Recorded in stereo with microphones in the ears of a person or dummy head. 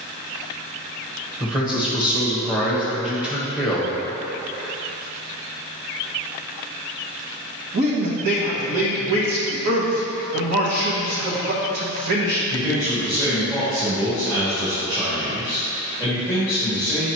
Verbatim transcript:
The princess was so surprised that she turned pale. When they have laid waste the earth, the Martians have got to finish. He thinks with the same thought symbols as does the Chinese, and he thinks in the same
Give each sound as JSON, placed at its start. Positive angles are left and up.
{"t": 1.4, "sound": "a man speaking", "side_deg": -5, "distance_m": 1.3}
{"t": 7.7, "sound": "a man speaking", "side_deg": -50, "distance_m": 1.2}
{"t": 12.5, "sound": "a man speaking", "side_deg": -25, "distance_m": 2.0}